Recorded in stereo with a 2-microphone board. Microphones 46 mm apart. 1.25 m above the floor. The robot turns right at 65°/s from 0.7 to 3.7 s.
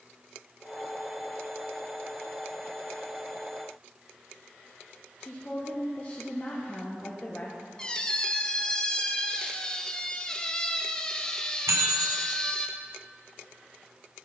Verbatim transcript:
She told him that she did not come like the rest.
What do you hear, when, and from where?
5.2 s a woman speaking: 30° left (ahead or behind), 0.9 m
7.8 s a squeak: 15° left (ahead or behind), 0.6 m
11.7 s a bell: 80° right, 1.0 m